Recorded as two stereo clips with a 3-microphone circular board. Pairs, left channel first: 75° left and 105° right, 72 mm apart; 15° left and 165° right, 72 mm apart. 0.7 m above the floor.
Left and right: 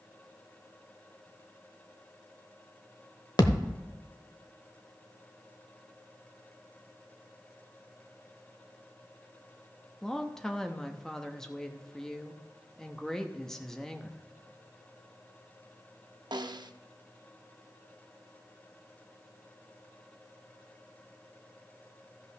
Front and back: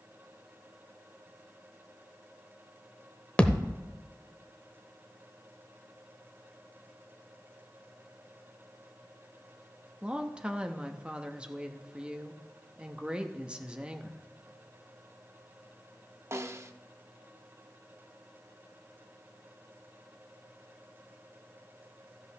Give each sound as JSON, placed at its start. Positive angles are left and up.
{"t": 3.4, "sound": "a thud", "azimuth_deg": 90, "distance_m": 0.9}
{"t": 10.0, "sound": "a woman speaking", "azimuth_deg": 150, "distance_m": 0.8}
{"t": 16.3, "sound": "a snare drum", "azimuth_deg": -115, "distance_m": 0.5}